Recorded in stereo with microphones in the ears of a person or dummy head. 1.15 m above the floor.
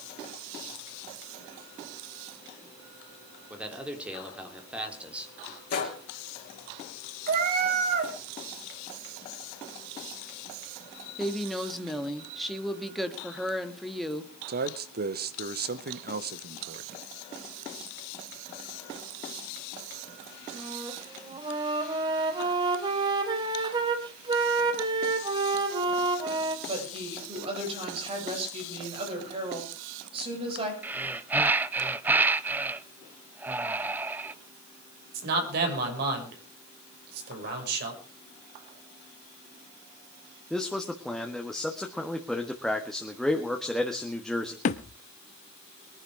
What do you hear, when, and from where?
3.5 s a man speaking: 10° right (ahead or behind), 3.5 m
5.7 s a gunshot: 55° left (ahead or behind), 3.5 m
7.3 s a cat meowing: 50° right (ahead or behind), 2 m
11.2 s a woman speaking: centre (ahead or behind), 1.5 m
14.5 s a man speaking: 50° right (ahead or behind), 0.9 m
20.5 s a flute: 25° right (ahead or behind), 2.0 m
26.7 s a woman speaking: 30° right (ahead or behind), 7.5 m
30.8 s breathing: 10° right (ahead or behind), 0.7 m
35.1 s a man speaking: 55° right (ahead or behind), 6 m
40.5 s a man speaking: centre (ahead or behind), 1.3 m
44.6 s a thud: 45° left (ahead or behind), 0.6 m